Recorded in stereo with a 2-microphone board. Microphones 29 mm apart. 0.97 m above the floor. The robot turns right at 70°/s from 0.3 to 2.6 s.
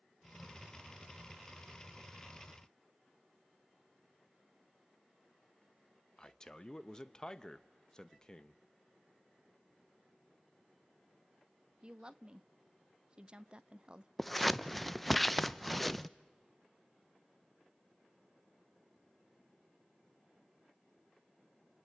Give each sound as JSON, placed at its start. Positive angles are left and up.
{"t": 6.2, "sound": "a man speaking", "side_deg": 20, "distance_m": 0.8}
{"t": 11.8, "sound": "a woman speaking", "side_deg": -35, "distance_m": 0.5}
{"t": 14.2, "sound": "scissors", "side_deg": 5, "distance_m": 0.5}